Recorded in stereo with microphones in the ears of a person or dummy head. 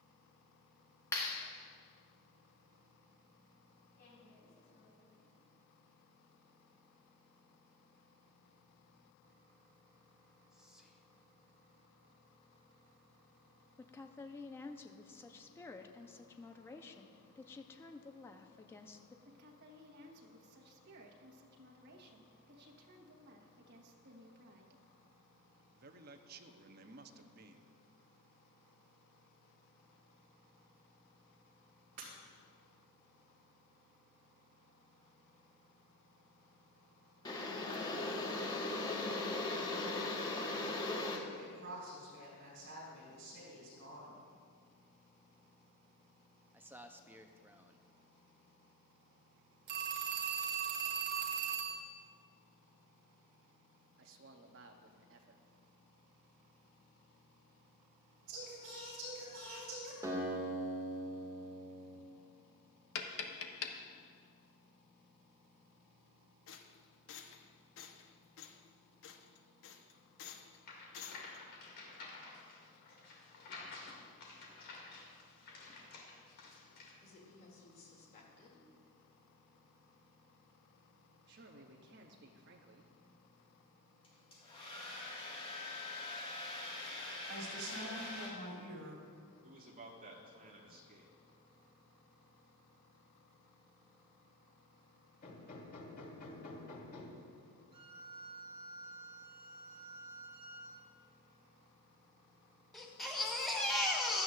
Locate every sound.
1.1 s a clap: 20° left (ahead or behind), 1.5 m
4.0 s a woman speaking: 60° left (ahead or behind), 4.5 m
10.5 s whispering: 5° left (ahead or behind), 1.0 m
13.8 s a woman speaking: 20° left (ahead or behind), 0.5 m
19.2 s a woman speaking: 65° right (ahead or behind), 1.0 m
25.7 s a man speaking: 50° right (ahead or behind), 0.7 m
32.0 s breaking glass: 45° right (ahead or behind), 2 m
37.2 s boiling: 15° left (ahead or behind), 1.3 m
41.3 s a woman speaking: 55° right (ahead or behind), 4.5 m
46.5 s a man speaking: 5° right (ahead or behind), 0.5 m
49.7 s a phone ringing: 60° right (ahead or behind), 0.9 m
54.0 s a man speaking: 55° right (ahead or behind), 0.8 m
58.3 s singing: 50° right (ahead or behind), 3.5 m
60.0 s a guitar: 10° right (ahead or behind), 1.9 m
63.0 s tapping: 80° left, 1.0 m
66.5 s a rattle: 70° left (ahead or behind), 0.9 m
70.7 s a rattle: 60° left (ahead or behind), 2 m
77.0 s a woman speaking: 50° left (ahead or behind), 2.5 m
81.3 s a man speaking: 50° right (ahead or behind), 0.6 m
84.0 s a hair dryer: 35° left (ahead or behind), 1.7 m
87.3 s a woman speaking: 65° right (ahead or behind), 3 m
89.4 s a man speaking: 35° right (ahead or behind), 1.4 m
95.2 s hammering: 40° left (ahead or behind), 2.5 m
97.7 s a violin: 30° right (ahead or behind), 0.7 m
102.7 s a baby crying: centre (ahead or behind), 1.2 m